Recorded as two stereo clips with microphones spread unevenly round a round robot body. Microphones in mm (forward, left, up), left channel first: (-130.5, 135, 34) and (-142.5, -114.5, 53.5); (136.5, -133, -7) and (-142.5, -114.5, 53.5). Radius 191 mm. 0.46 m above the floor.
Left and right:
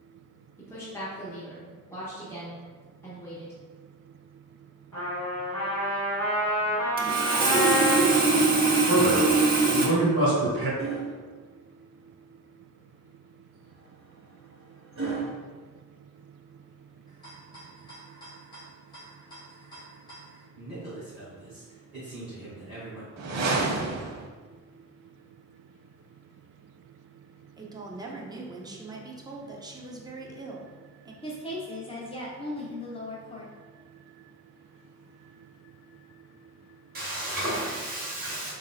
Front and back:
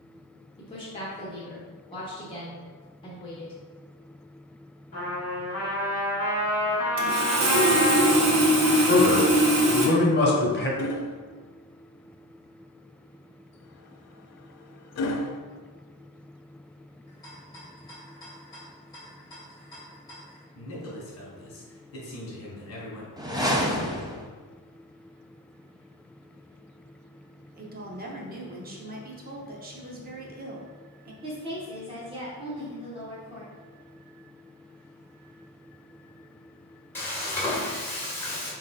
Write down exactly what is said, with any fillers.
He pushed back the lever, watched again, and waited. Further, the women must repent. Nicholas felt this. It seemed to him that everyone... Adol never knew when she might be told that she was very ill. His case is, as yet, only in the lower court.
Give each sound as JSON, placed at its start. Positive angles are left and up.
{"t": 0.6, "sound": "a woman speaking", "azimuth_deg": 20, "distance_m": 0.8}
{"t": 4.9, "sound": "a trumpet", "azimuth_deg": 15, "distance_m": 1.7}
{"t": 7.0, "sound": "sawing", "azimuth_deg": -150, "distance_m": 1.2}
{"t": 8.9, "sound": "a man speaking", "azimuth_deg": -35, "distance_m": 1.4}
{"t": 10.8, "sound": "hammering", "azimuth_deg": -40, "distance_m": 0.6}
{"t": 17.1, "sound": "a rattle", "azimuth_deg": 35, "distance_m": 1.6}
{"t": 20.6, "sound": "a man speaking", "azimuth_deg": -5, "distance_m": 1.9}
{"t": 23.2, "sound": "a whoosh", "azimuth_deg": -110, "distance_m": 0.7}
{"t": 27.6, "sound": "a woman speaking", "azimuth_deg": -155, "distance_m": 0.7}
{"t": 31.2, "sound": "a woman speaking", "azimuth_deg": 100, "distance_m": 0.8}
{"t": 37.0, "sound": "frying", "azimuth_deg": -60, "distance_m": 1.4}